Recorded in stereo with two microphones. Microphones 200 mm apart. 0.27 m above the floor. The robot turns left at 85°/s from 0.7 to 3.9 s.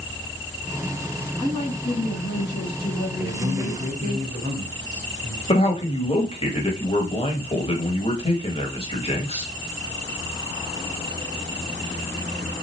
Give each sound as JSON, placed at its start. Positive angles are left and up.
{"t": 1.4, "sound": "a woman speaking", "azimuth_deg": 165, "distance_m": 2.5}
{"t": 3.2, "sound": "a man speaking", "azimuth_deg": -20, "distance_m": 1.9}
{"t": 5.5, "sound": "a man speaking", "side_deg": 30, "distance_m": 1.1}